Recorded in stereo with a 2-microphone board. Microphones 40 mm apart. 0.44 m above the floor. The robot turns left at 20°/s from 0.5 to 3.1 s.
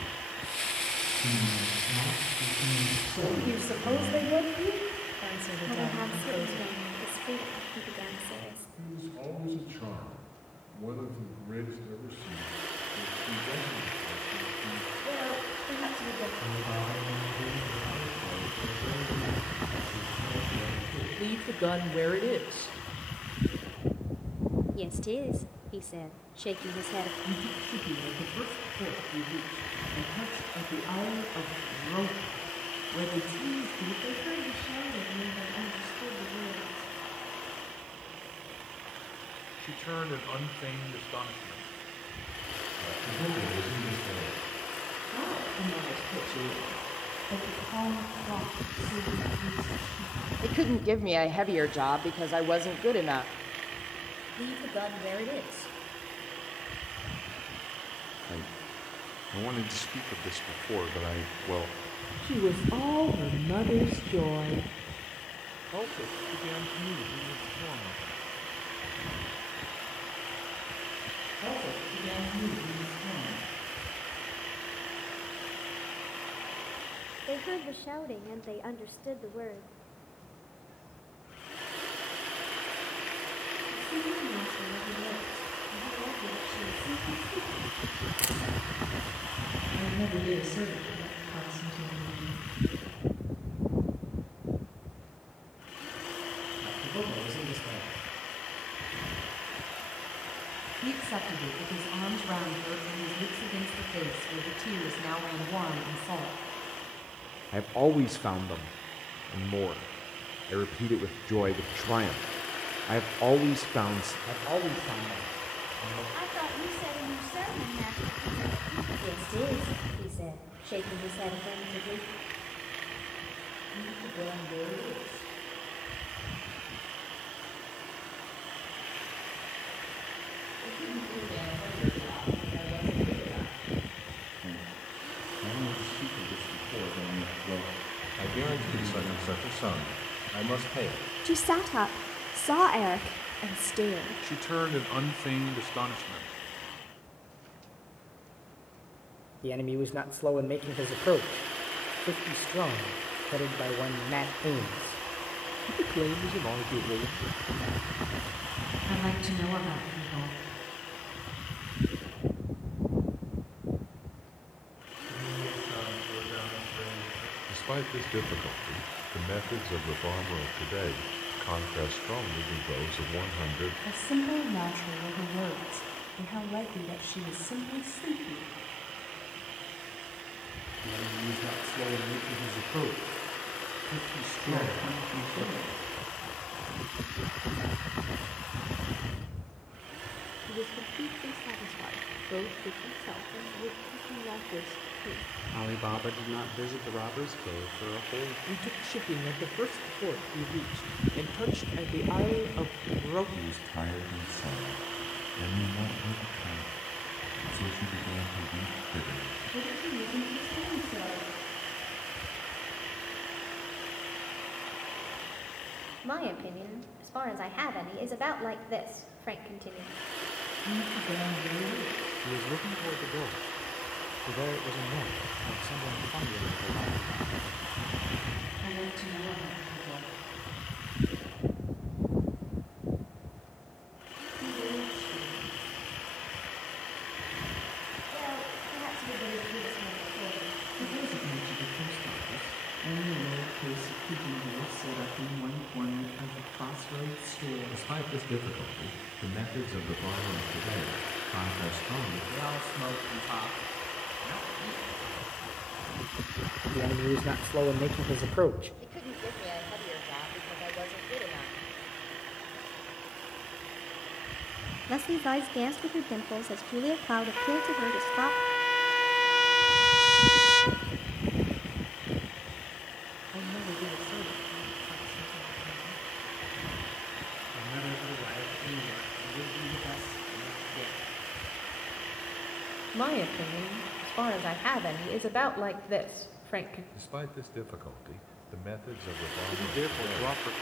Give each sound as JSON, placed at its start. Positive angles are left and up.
{"t": 1.2, "sound": "a man speaking", "azimuth_deg": -165, "distance_m": 6.0}
{"t": 3.2, "sound": "a woman speaking", "side_deg": -60, "distance_m": 3.0}
{"t": 5.7, "sound": "a woman speaking", "side_deg": -45, "distance_m": 2.0}
{"t": 8.8, "sound": "a man speaking", "side_deg": -75, "distance_m": 6.0}
{"t": 15.0, "sound": "a woman speaking", "side_deg": -30, "distance_m": 3.0}
{"t": 16.4, "sound": "a man speaking", "side_deg": 10, "distance_m": 5.5}
{"t": 21.2, "sound": "a woman speaking", "side_deg": 40, "distance_m": 1.6}
{"t": 24.8, "sound": "a woman speaking", "side_deg": 15, "distance_m": 0.8}
{"t": 27.2, "sound": "a woman speaking", "side_deg": 65, "distance_m": 3.5}
{"t": 34.0, "sound": "a woman speaking", "side_deg": 15, "distance_m": 5.0}
{"t": 39.6, "sound": "a man speaking", "side_deg": 35, "distance_m": 1.6}
{"t": 42.8, "sound": "a man speaking", "side_deg": 30, "distance_m": 8.5}
{"t": 45.1, "sound": "a woman speaking", "side_deg": -20, "distance_m": 8.0}
{"t": 47.3, "sound": "a woman speaking", "side_deg": 15, "distance_m": 3.5}
{"t": 50.4, "sound": "a woman speaking", "side_deg": -25, "distance_m": 0.8}
{"t": 54.4, "sound": "a woman speaking", "side_deg": -65, "distance_m": 1.8}
{"t": 58.3, "sound": "a man speaking", "side_deg": 5, "distance_m": 1.2}
{"t": 62.2, "sound": "a woman speaking", "side_deg": -40, "distance_m": 1.3}
{"t": 65.7, "sound": "a man speaking", "side_deg": -25, "distance_m": 1.0}
{"t": 71.4, "sound": "a man speaking", "side_deg": 10, "distance_m": 8.5}
{"t": 77.3, "sound": "a woman speaking", "side_deg": 50, "distance_m": 1.1}
{"t": 83.7, "sound": "a woman speaking", "side_deg": -25, "distance_m": 7.5}
{"t": 88.2, "sound": "a camera shutter", "side_deg": -45, "distance_m": 1.8}
{"t": 89.8, "sound": "a woman speaking", "side_deg": 20, "distance_m": 7.5}
{"t": 96.6, "sound": "a man speaking", "side_deg": -15, "distance_m": 7.5}
{"t": 100.8, "sound": "a woman speaking", "side_deg": -15, "distance_m": 3.5}
{"t": 107.5, "sound": "a man speaking", "side_deg": 5, "distance_m": 0.8}
{"t": 114.3, "sound": "a man speaking", "side_deg": -20, "distance_m": 2.0}
{"t": 116.1, "sound": "a woman speaking", "side_deg": -50, "distance_m": 3.0}
{"t": 119.0, "sound": "a woman speaking", "side_deg": -50, "distance_m": 2.5}
{"t": 123.7, "sound": "a woman speaking", "side_deg": 70, "distance_m": 9.5}
{"t": 130.6, "sound": "a woman speaking", "side_deg": 30, "distance_m": 8.5}
{"t": 134.4, "sound": "a man speaking", "side_deg": -70, "distance_m": 5.5}
{"t": 138.2, "sound": "a man speaking", "side_deg": 15, "distance_m": 2.0}
{"t": 141.2, "sound": "a woman speaking", "side_deg": 10, "distance_m": 0.9}
{"t": 144.2, "sound": "a man speaking", "side_deg": 0, "distance_m": 0.8}
{"t": 149.4, "sound": "a man speaking", "side_deg": 45, "distance_m": 1.3}
{"t": 155.7, "sound": "a man speaking", "side_deg": 20, "distance_m": 0.8}
{"t": 158.9, "sound": "a woman speaking", "side_deg": -30, "distance_m": 5.5}
{"t": 165.1, "sound": "a man speaking", "side_deg": 75, "distance_m": 5.0}
{"t": 167.5, "sound": "a man speaking", "side_deg": 35, "distance_m": 1.4}
{"t": 173.8, "sound": "a woman speaking", "side_deg": 65, "distance_m": 2.5}
{"t": 180.8, "sound": "a man speaking", "side_deg": -65, "distance_m": 3.5}
{"t": 184.5, "sound": "a man speaking", "side_deg": -75, "distance_m": 3.5}
{"t": 190.5, "sound": "a woman speaking", "side_deg": 0, "distance_m": 1.0}
{"t": 195.5, "sound": "a man speaking", "side_deg": -25, "distance_m": 1.4}
{"t": 198.5, "sound": "a woman speaking", "side_deg": 0, "distance_m": 1.2}
{"t": 203.3, "sound": "a man speaking", "side_deg": 75, "distance_m": 2.5}
{"t": 209.5, "sound": "a woman speaking", "side_deg": -55, "distance_m": 7.5}
{"t": 216.0, "sound": "a woman speaking", "side_deg": -55, "distance_m": 2.5}
{"t": 220.7, "sound": "a woman speaking", "side_deg": 80, "distance_m": 5.0}
{"t": 222.2, "sound": "a man speaking", "side_deg": 30, "distance_m": 0.8}
{"t": 228.6, "sound": "a woman speaking", "side_deg": 20, "distance_m": 7.0}
{"t": 234.3, "sound": "a woman speaking", "side_deg": 0, "distance_m": 6.5}
{"t": 238.1, "sound": "a woman speaking", "side_deg": -5, "distance_m": 4.0}
{"t": 240.8, "sound": "a woman speaking", "side_deg": -65, "distance_m": 5.0}
{"t": 247.7, "sound": "a man speaking", "side_deg": -75, "distance_m": 4.5}
{"t": 252.3, "sound": "a man speaking", "side_deg": -60, "distance_m": 4.5}
{"t": 256.7, "sound": "a man speaking", "side_deg": -35, "distance_m": 1.0}
{"t": 258.8, "sound": "a woman speaking", "side_deg": 20, "distance_m": 1.6}
{"t": 264.9, "sound": "a woman speaking", "side_deg": -10, "distance_m": 0.8}
{"t": 267.4, "sound": "a trumpet", "side_deg": -10, "distance_m": 0.8}
{"t": 273.3, "sound": "a woman speaking", "side_deg": -40, "distance_m": 1.6}
{"t": 277.5, "sound": "a man speaking", "side_deg": -75, "distance_m": 4.0}
{"t": 282.9, "sound": "a woman speaking", "side_deg": 45, "distance_m": 1.8}
{"t": 286.9, "sound": "a man speaking", "side_deg": -45, "distance_m": 1.6}
{"t": 289.5, "sound": "a man speaking", "side_deg": 10, "distance_m": 0.8}